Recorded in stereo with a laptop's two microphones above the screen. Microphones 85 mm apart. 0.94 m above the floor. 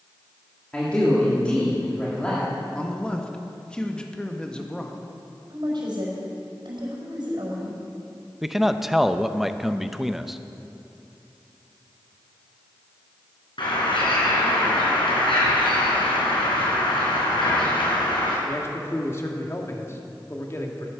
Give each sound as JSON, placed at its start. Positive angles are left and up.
{"t": 0.7, "sound": "a man speaking", "side_deg": 15, "distance_m": 2.5}
{"t": 2.8, "sound": "a man speaking", "side_deg": 10, "distance_m": 1.5}
{"t": 5.5, "sound": "a woman speaking", "side_deg": -65, "distance_m": 5.0}
{"t": 8.4, "sound": "a man speaking", "side_deg": -5, "distance_m": 0.7}
{"t": 13.6, "sound": "a bird", "side_deg": 70, "distance_m": 4.5}
{"t": 18.5, "sound": "a man speaking", "side_deg": 30, "distance_m": 1.9}